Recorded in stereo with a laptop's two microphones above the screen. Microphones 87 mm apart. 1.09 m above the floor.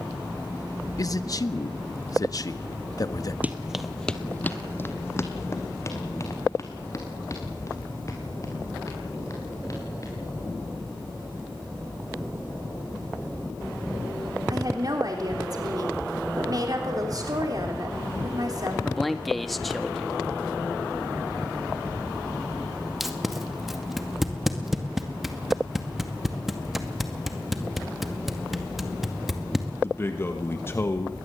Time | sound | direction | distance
1.0 | a man speaking | 45° left (ahead or behind) | 1.3 m
3.4 | running footsteps | 15° right (ahead or behind) | 1.1 m
14.5 | a woman speaking | 45° right (ahead or behind) | 3 m
18.9 | a man speaking | centre (ahead or behind) | 1.9 m
23.0 | tape being pulled | 5° right (ahead or behind) | 2 m
29.8 | a man speaking | 30° left (ahead or behind) | 1.4 m